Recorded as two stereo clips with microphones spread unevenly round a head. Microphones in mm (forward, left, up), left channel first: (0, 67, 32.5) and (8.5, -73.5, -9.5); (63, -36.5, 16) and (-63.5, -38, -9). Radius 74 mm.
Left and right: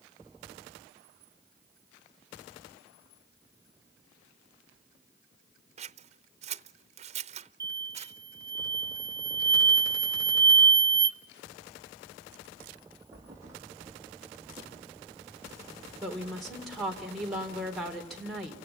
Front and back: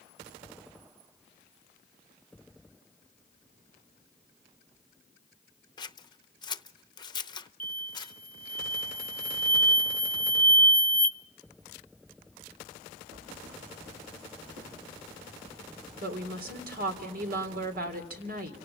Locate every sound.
5.8 s scissors: 60° right, 0.8 m
7.6 s an explosion: 90° right, 0.9 m
13.1 s a thud: 160° right, 7.5 m
16.0 s a woman speaking: 175° right, 3.5 m